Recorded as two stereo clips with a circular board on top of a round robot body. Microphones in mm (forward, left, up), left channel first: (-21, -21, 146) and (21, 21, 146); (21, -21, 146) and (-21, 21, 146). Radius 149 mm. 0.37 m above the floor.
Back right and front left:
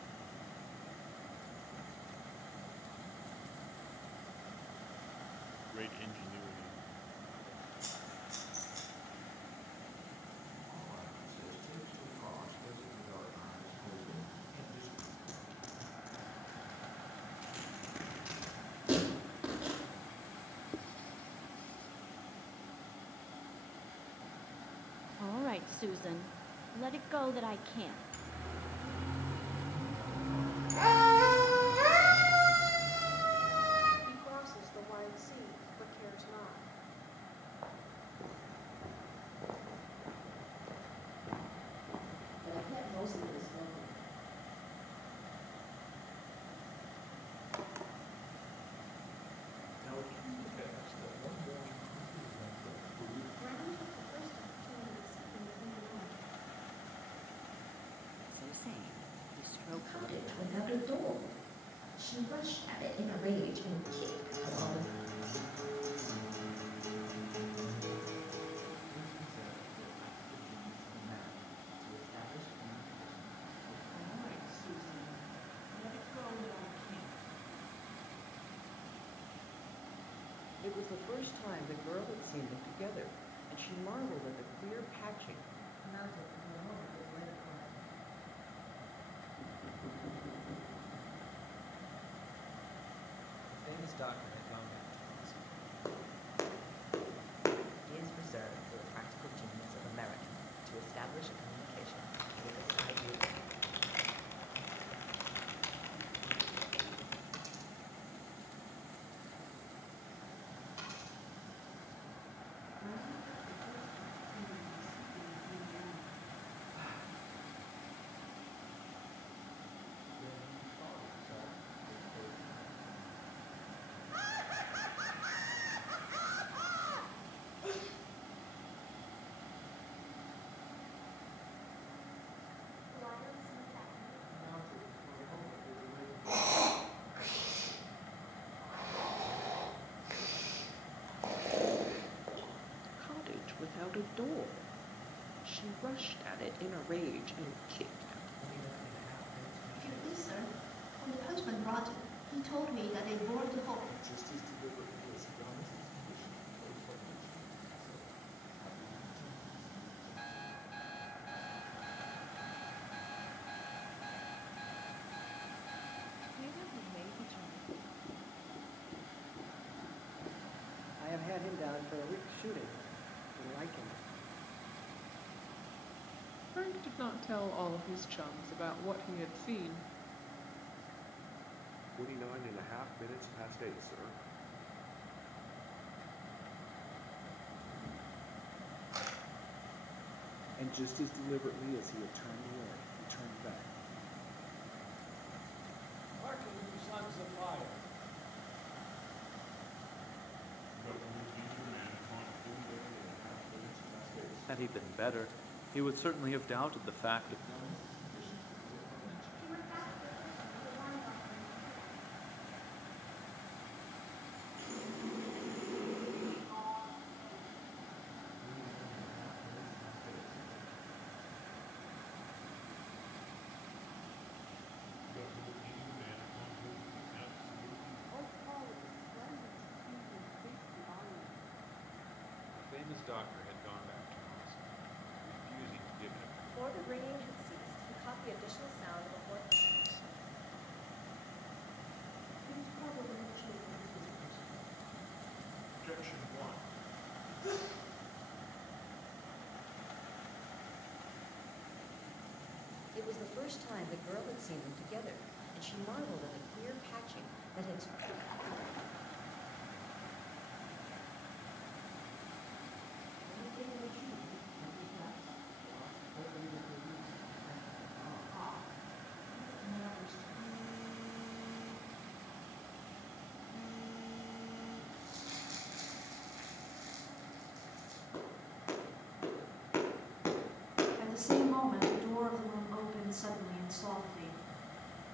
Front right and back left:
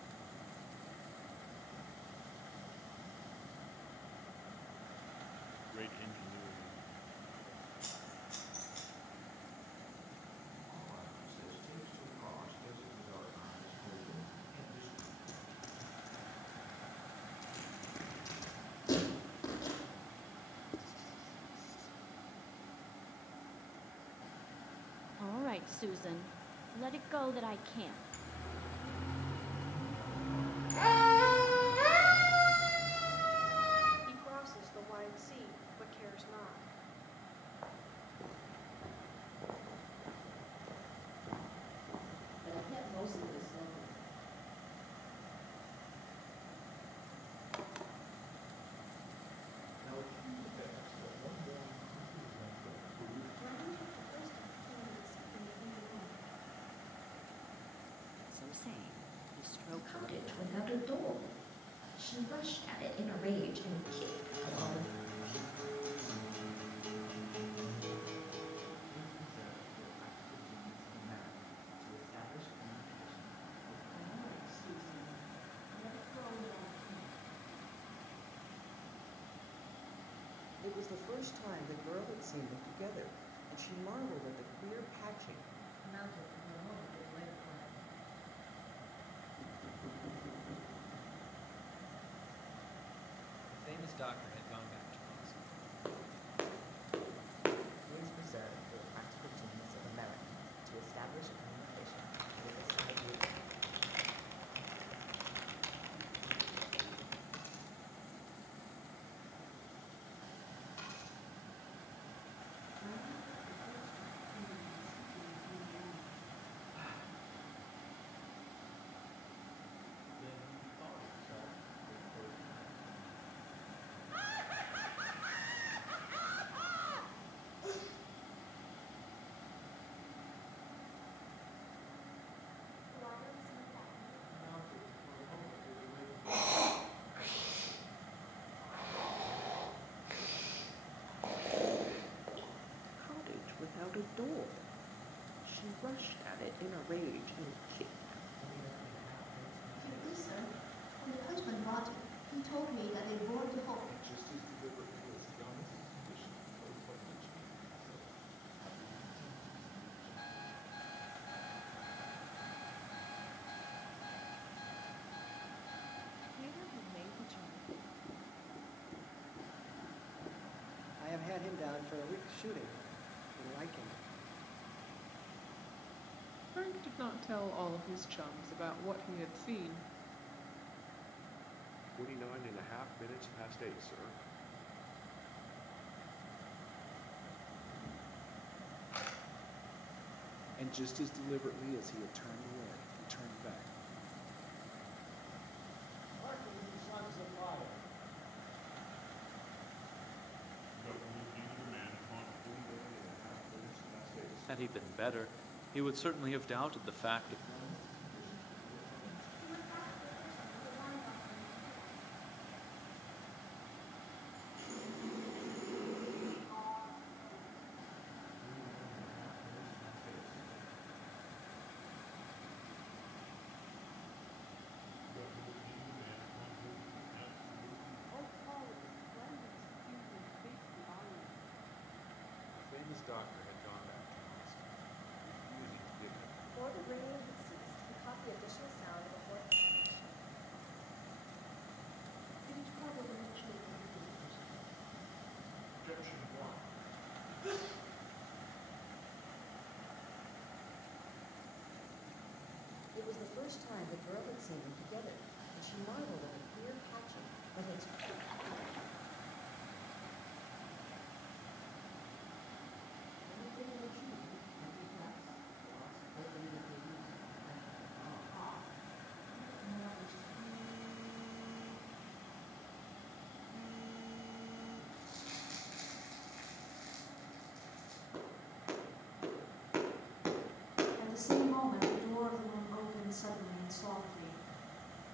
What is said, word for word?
Great ingenuity. All right, it says text to car, schedule the dark line is open. And just all right, Susan. Let it go that I can't. He crosses the wide sea, but cares not. But I kept most of this looking. Now, can you pass that one morning crossing in that boat, please? Brown took the first opportunity to see me with me alone. So saying, he stroked her to another door. She rushed at it in a rage and kicked the wall. He is reserved for practical use of America to establish communication with... All right, Susan. Let it go that I can't. It was the first time the girl had seen them together, and she marveled at the queer patching. Melted in a woman with red hair. The famous doctor had gone back to Moscow. He is reserved for the practical genius of American to establish communication with its ideas. Brown took the first opportunity to see me with me alone. Then he bethought himself for the first time. Wireless in the cabin. He mounted and for a moment was away from me. Cottage without a door. She rushed at it in a rage and kicked at it. You please, sir. When the postman brought it, he told me that they bored the hole. And just as deliberately as the armistice conditions imposed by the regime, he said, I will continue this negotiation. Taylor had made the journey. I have had him down for a week's shooting. They like him. Frank did not tell all of his chums about what he had seen. Twenty-nine and a half minutes past eight, sir. And just as deliberately as he had turned away, he turned back. Hearken, you sons of fire. Government engineer man upon twenty-nine and a half minutes past eight. Had he been better, he would certainly have doubted the fact of the armistice conditions imposed by the regime. He went back to the kitchen with a wine bottle in his hand. twenty-nine and a half minutes past eight, sir. Government engineer man upon whom he absolutely... Oh, Paul, it was splendid to see him face the audience. The famous doctor had gone back to Moscow, refusing to give evidence. Before the ringing had ceased, he caught the additional sound of a fourth... It is probable children of this person. Objection one. It was the first time the girl had seen them together, and she marveled at the queer patching that had... Anything in the tune, twenty plus, lost appropriate opinions of Detective Dog. Ah, what it matters to me. At the same moment, the door of the room opened suddenly and softly.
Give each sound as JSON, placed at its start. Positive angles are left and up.
{"t": 5.6, "sound": "a man speaking", "azimuth_deg": -110, "distance_m": 0.9}
{"t": 7.8, "sound": "scissors", "azimuth_deg": 25, "distance_m": 9.5}
{"t": 10.7, "sound": "a man speaking", "azimuth_deg": 85, "distance_m": 4.5}
{"t": 15.0, "sound": "tearing paper", "azimuth_deg": -15, "distance_m": 6.0}
{"t": 20.7, "sound": "writing", "azimuth_deg": -70, "distance_m": 0.5}
{"t": 25.2, "sound": "a woman speaking", "azimuth_deg": 85, "distance_m": 0.9}
{"t": 28.1, "sound": "a siren", "azimuth_deg": -5, "distance_m": 2.5}
{"t": 34.1, "sound": "a woman speaking", "azimuth_deg": -135, "distance_m": 3.0}
{"t": 37.6, "sound": "footsteps", "azimuth_deg": 50, "distance_m": 2.5}
{"t": 42.4, "sound": "a woman speaking", "azimuth_deg": 65, "distance_m": 9.0}
{"t": 47.5, "sound": "a crack", "azimuth_deg": 65, "distance_m": 1.6}
{"t": 49.8, "sound": "a man speaking", "azimuth_deg": 130, "distance_m": 6.0}
{"t": 53.4, "sound": "a woman speaking", "azimuth_deg": -25, "distance_m": 3.5}
{"t": 58.3, "sound": "a woman speaking", "azimuth_deg": 85, "distance_m": 1.2}
{"t": 59.7, "sound": "a woman speaking", "azimuth_deg": 35, "distance_m": 6.0}
{"t": 63.9, "sound": "a guitar", "azimuth_deg": 75, "distance_m": 2.5}
{"t": 68.9, "sound": "a man speaking", "azimuth_deg": 65, "distance_m": 7.0}
{"t": 73.9, "sound": "a woman speaking", "azimuth_deg": -30, "distance_m": 4.5}
{"t": 80.6, "sound": "a woman speaking", "azimuth_deg": 170, "distance_m": 2.0}
{"t": 85.8, "sound": "a man speaking", "azimuth_deg": -155, "distance_m": 7.5}
{"t": 89.4, "sound": "knocking", "azimuth_deg": -125, "distance_m": 4.0}
{"t": 93.5, "sound": "a man speaking", "azimuth_deg": -120, "distance_m": 2.5}
{"t": 95.8, "sound": "a clap", "azimuth_deg": -160, "distance_m": 2.5}
{"t": 97.9, "sound": "a man speaking", "azimuth_deg": 150, "distance_m": 2.0}
{"t": 102.1, "sound": "typing on a keyboard", "azimuth_deg": 180, "distance_m": 1.4}
{"t": 107.3, "sound": "a dropped coin", "azimuth_deg": 15, "distance_m": 1.7}
{"t": 110.8, "sound": "a dropped coin", "azimuth_deg": 5, "distance_m": 7.5}
{"t": 112.7, "sound": "a woman speaking", "azimuth_deg": 75, "distance_m": 7.5}
{"t": 116.7, "sound": "a gasp", "azimuth_deg": 75, "distance_m": 5.0}
{"t": 120.2, "sound": "a man speaking", "azimuth_deg": -145, "distance_m": 2.5}
{"t": 124.1, "sound": "laughter", "azimuth_deg": 80, "distance_m": 2.5}
{"t": 127.6, "sound": "a sneeze", "azimuth_deg": -65, "distance_m": 3.0}
{"t": 132.9, "sound": "a woman speaking", "azimuth_deg": -10, "distance_m": 5.5}
{"t": 134.3, "sound": "a man speaking", "azimuth_deg": 15, "distance_m": 6.0}
{"t": 136.2, "sound": "breathing", "azimuth_deg": 80, "distance_m": 4.0}
{"t": 142.8, "sound": "a woman speaking", "azimuth_deg": 110, "distance_m": 1.3}
{"t": 148.4, "sound": "a man speaking", "azimuth_deg": 115, "distance_m": 9.0}
{"t": 149.8, "sound": "a woman speaking", "azimuth_deg": -30, "distance_m": 5.0}
{"t": 153.9, "sound": "a man speaking", "azimuth_deg": -160, "distance_m": 2.5}
{"t": 155.4, "sound": "a man speaking", "azimuth_deg": -135, "distance_m": 3.5}
{"t": 160.2, "sound": "an alarm clock", "azimuth_deg": -30, "distance_m": 3.0}
{"t": 166.4, "sound": "a woman speaking", "azimuth_deg": -160, "distance_m": 1.3}
{"t": 167.7, "sound": "tapping", "azimuth_deg": -115, "distance_m": 1.2}
{"t": 171.0, "sound": "a man speaking", "azimuth_deg": 70, "distance_m": 1.6}
{"t": 176.6, "sound": "a woman speaking", "azimuth_deg": -170, "distance_m": 1.2}
{"t": 182.0, "sound": "a man speaking", "azimuth_deg": 20, "distance_m": 1.8}
{"t": 187.6, "sound": "a camera shutter", "azimuth_deg": 15, "distance_m": 3.0}
{"t": 190.6, "sound": "a man speaking", "azimuth_deg": -110, "distance_m": 1.2}
{"t": 196.2, "sound": "a man speaking", "azimuth_deg": -35, "distance_m": 2.5}
{"t": 200.8, "sound": "a man speaking", "azimuth_deg": 65, "distance_m": 4.5}
{"t": 202.4, "sound": "a man speaking", "azimuth_deg": 55, "distance_m": 10.0}
{"t": 204.5, "sound": "a man speaking", "azimuth_deg": -125, "distance_m": 1.1}
{"t": 207.5, "sound": "a man speaking", "azimuth_deg": -35, "distance_m": 3.5}
{"t": 209.4, "sound": "a woman speaking", "azimuth_deg": -5, "distance_m": 10.0}
{"t": 214.3, "sound": "a running tap", "azimuth_deg": 90, "distance_m": 5.5}
{"t": 216.5, "sound": "a sliding door", "azimuth_deg": 0, "distance_m": 2.5}
{"t": 218.4, "sound": "a man speaking", "azimuth_deg": 30, "distance_m": 3.5}
{"t": 225.1, "sound": "a man speaking", "azimuth_deg": 115, "distance_m": 9.0}
{"t": 228.1, "sound": "a woman speaking", "azimuth_deg": 20, "distance_m": 1.8}
{"t": 232.6, "sound": "a man speaking", "azimuth_deg": -20, "distance_m": 2.0}
{"t": 236.5, "sound": "a woman speaking", "azimuth_deg": -30, "distance_m": 2.5}
{"t": 239.5, "sound": "a chime", "azimuth_deg": -170, "distance_m": 0.5}
{"t": 242.5, "sound": "a woman speaking", "azimuth_deg": -165, "distance_m": 4.5}
{"t": 245.8, "sound": "a man speaking", "azimuth_deg": 140, "distance_m": 6.0}
{"t": 247.4, "sound": "a sneeze", "azimuth_deg": -155, "distance_m": 7.0}
{"t": 252.9, "sound": "a woman speaking", "azimuth_deg": -50, "distance_m": 3.0}
{"t": 258.0, "sound": "a splash", "azimuth_deg": -135, "distance_m": 2.0}
{"t": 263.3, "sound": "a man speaking", "azimuth_deg": 90, "distance_m": 5.5}
{"t": 268.3, "sound": "a woman speaking", "azimuth_deg": -30, "distance_m": 4.5}
{"t": 270.4, "sound": "a phone buzzing", "azimuth_deg": -175, "distance_m": 1.1}
{"t": 274.9, "sound": "crumpling", "azimuth_deg": 35, "distance_m": 6.5}
{"t": 278.1, "sound": "a clap", "azimuth_deg": 180, "distance_m": 5.0}
{"t": 281.0, "sound": "a woman speaking", "azimuth_deg": -25, "distance_m": 5.0}